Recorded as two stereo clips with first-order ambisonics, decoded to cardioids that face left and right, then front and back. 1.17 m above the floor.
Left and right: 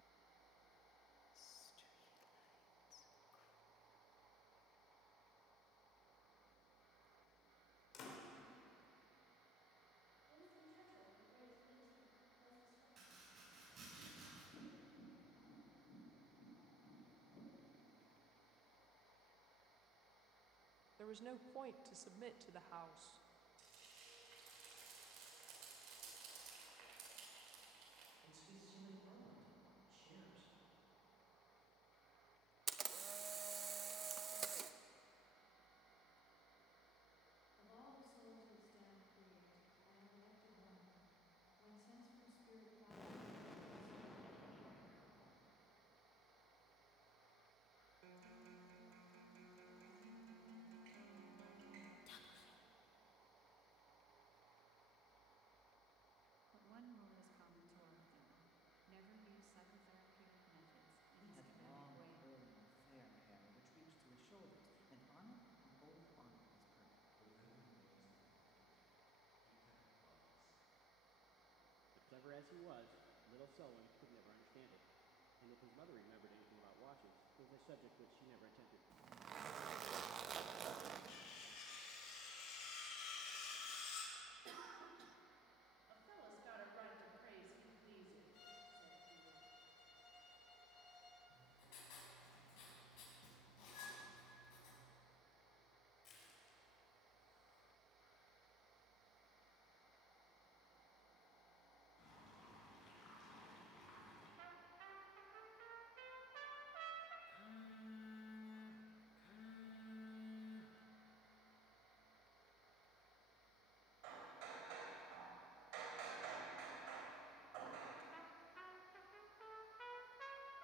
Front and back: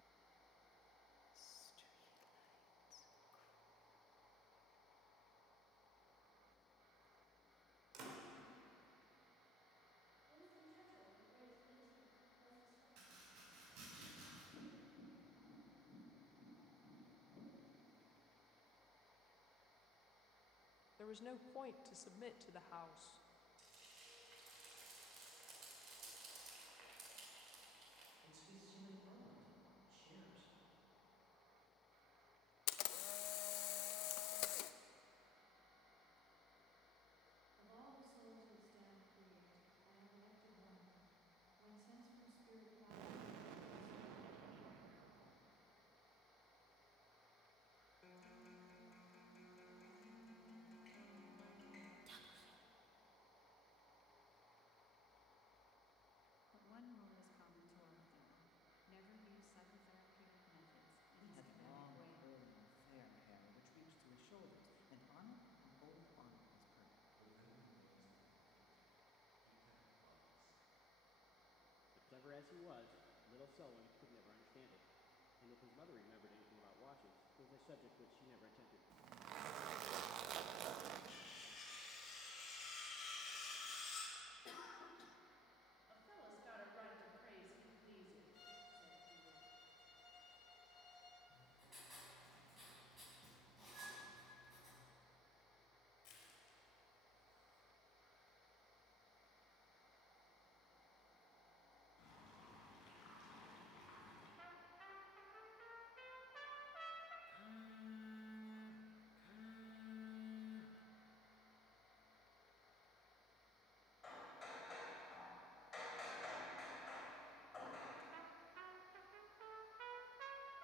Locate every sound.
1.3 s whispering: 45° left, 0.6 m
7.9 s a door slam: 135° left, 3 m
10.3 s a woman speaking: 115° right, 7 m
13.0 s chopping: 155° right, 6 m
14.5 s tapping: 45° left, 4 m
21.0 s a woman speaking: 50° right, 0.5 m
23.6 s frying: 130° right, 3.5 m
28.2 s a man speaking: 140° right, 5 m
32.7 s a camera shutter: 20° right, 0.5 m
37.6 s a woman speaking: 140° left, 2.5 m
42.9 s an explosion: 170° left, 1.1 m
48.0 s a guitar: 80° right, 2.5 m
52.1 s whispering: 125° left, 1.9 m
56.5 s a woman speaking: 50° right, 1.4 m
61.2 s a man speaking: 10° left, 1.5 m
67.2 s a man speaking: 165° left, 4 m
72.0 s a man speaking: 70° right, 0.6 m
78.9 s a zipper: 145° right, 0.5 m
81.1 s cutlery clinking: 65° left, 3 m
84.5 s a cough: 50° right, 1.4 m
85.9 s a woman speaking: 100° right, 3.5 m
88.3 s a violin: 55° left, 3 m
91.3 s writing: 100° left, 5 m
93.7 s a flute: 110° left, 3 m
96.0 s crushing: 35° left, 5 m
102.0 s boiling: 40° left, 5.5 m
104.4 s a trumpet: 100° right, 2 m
107.3 s a phone buzzing: 45° left, 1.4 m
114.0 s hammering: 75° right, 3.5 m
118.1 s a trumpet: straight behind, 1.2 m